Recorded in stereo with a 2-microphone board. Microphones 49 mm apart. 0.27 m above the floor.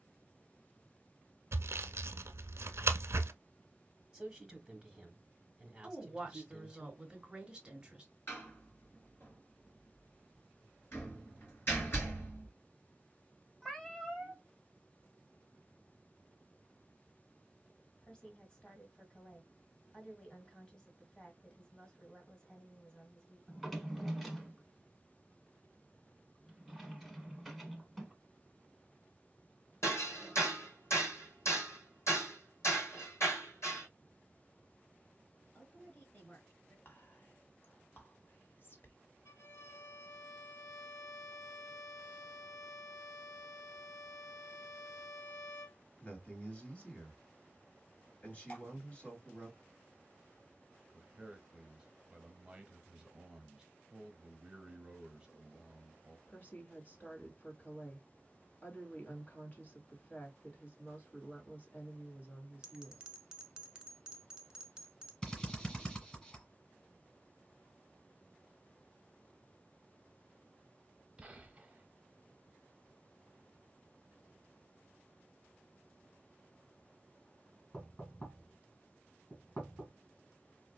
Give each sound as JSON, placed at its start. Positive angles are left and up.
{"t": 1.5, "sound": "sawing", "side_deg": -65, "distance_m": 0.5}
{"t": 4.1, "sound": "a man speaking", "side_deg": -5, "distance_m": 1.2}
{"t": 5.8, "sound": "a woman speaking", "side_deg": -15, "distance_m": 1.5}
{"t": 8.3, "sound": "a door slam", "side_deg": 55, "distance_m": 3.0}
{"t": 13.6, "sound": "a cat meowing", "side_deg": 10, "distance_m": 0.9}
{"t": 18.0, "sound": "a woman speaking", "side_deg": 20, "distance_m": 1.7}
{"t": 23.5, "sound": "a drawer", "side_deg": 0, "distance_m": 0.8}
{"t": 29.8, "sound": "hammering", "side_deg": 70, "distance_m": 2.5}
{"t": 35.5, "sound": "a woman speaking", "side_deg": 45, "distance_m": 3.0}
{"t": 36.9, "sound": "whispering", "side_deg": 50, "distance_m": 1.8}
{"t": 39.2, "sound": "a violin", "side_deg": 70, "distance_m": 1.1}
{"t": 46.0, "sound": "a man speaking", "side_deg": 30, "distance_m": 1.6}
{"t": 48.5, "sound": "dripping", "side_deg": 35, "distance_m": 1.8}
{"t": 50.9, "sound": "a man speaking", "side_deg": -15, "distance_m": 1.1}
{"t": 56.3, "sound": "a woman speaking", "side_deg": 40, "distance_m": 1.6}
{"t": 62.6, "sound": "a bell", "side_deg": -15, "distance_m": 0.8}
{"t": 65.2, "sound": "a drill", "side_deg": 25, "distance_m": 1.7}
{"t": 71.2, "sound": "a gunshot", "side_deg": -20, "distance_m": 1.0}
{"t": 77.7, "sound": "knocking", "side_deg": 30, "distance_m": 2.0}